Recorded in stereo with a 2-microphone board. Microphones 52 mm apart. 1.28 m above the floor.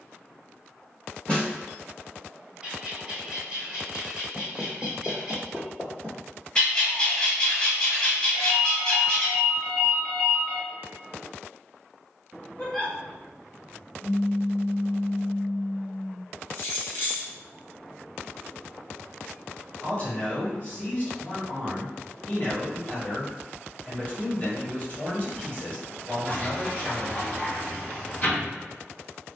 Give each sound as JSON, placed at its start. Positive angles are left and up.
{"t": 1.3, "sound": "a snare drum", "side_deg": 20, "distance_m": 1.8}
{"t": 2.6, "sound": "a bird", "side_deg": -20, "distance_m": 1.8}
{"t": 4.3, "sound": "footsteps", "side_deg": -15, "distance_m": 1.4}
{"t": 6.5, "sound": "a bird", "side_deg": 15, "distance_m": 0.8}
{"t": 8.3, "sound": "a ringtone", "side_deg": 20, "distance_m": 1.9}
{"t": 12.6, "sound": "a giggle", "side_deg": 15, "distance_m": 1.8}
{"t": 14.0, "sound": "a pop", "side_deg": 35, "distance_m": 0.9}
{"t": 16.5, "sound": "keys jangling", "side_deg": 55, "distance_m": 0.9}
{"t": 19.8, "sound": "a man speaking", "side_deg": 30, "distance_m": 1.9}
{"t": 26.3, "sound": "a sliding door", "side_deg": 35, "distance_m": 1.9}